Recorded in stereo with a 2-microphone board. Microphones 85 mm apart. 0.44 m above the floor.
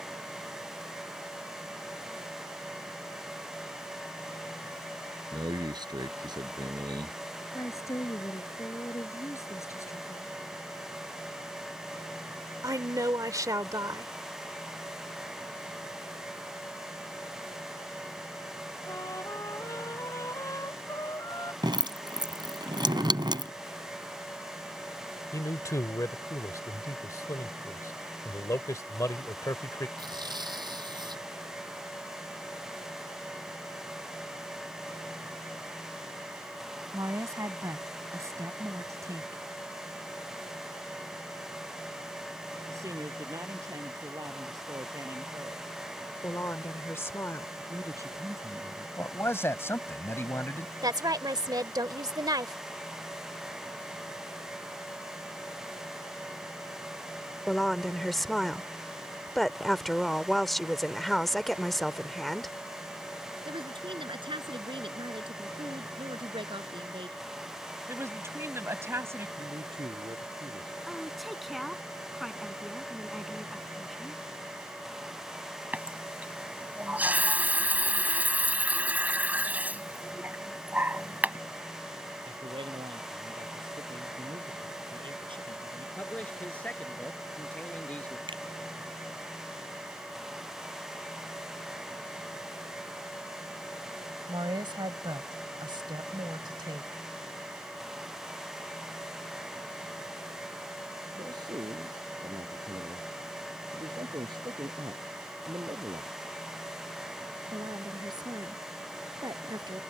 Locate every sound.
5.3 s a man speaking: 60° right (ahead or behind)
7.5 s a woman speaking: 35° left (ahead or behind)
12.6 s a woman speaking: 45° right (ahead or behind)
18.8 s a trumpet: 40° left (ahead or behind)
21.6 s dripping: 60° right (ahead or behind)
25.3 s a man speaking: 40° left (ahead or behind)
30.0 s tearing paper: 60° right (ahead or behind)
36.9 s a woman speaking: 40° right (ahead or behind)
42.7 s a woman speaking: 40° right (ahead or behind)
46.2 s a woman speaking: 30° left (ahead or behind)
47.6 s a man speaking: 40° right (ahead or behind)
49.0 s a man speaking: 30° left (ahead or behind)
50.8 s a woman speaking: 55° right (ahead or behind)
57.5 s a woman speaking: centre (ahead or behind)
63.5 s a woman speaking: 80° right
67.9 s a woman speaking: 30° right (ahead or behind)
69.4 s a man speaking: 85° right
70.9 s a woman speaking: centre (ahead or behind)
75.7 s a running tap: 20° right (ahead or behind)
82.2 s a man speaking: 75° right (ahead or behind)
86.0 s a man speaking: 15° left (ahead or behind)
88.3 s a finger snap: 75° right (ahead or behind)
94.3 s a woman speaking: 65° right (ahead or behind)
101.2 s a man speaking: 55° right (ahead or behind)
107.5 s a woman speaking: 55° right (ahead or behind)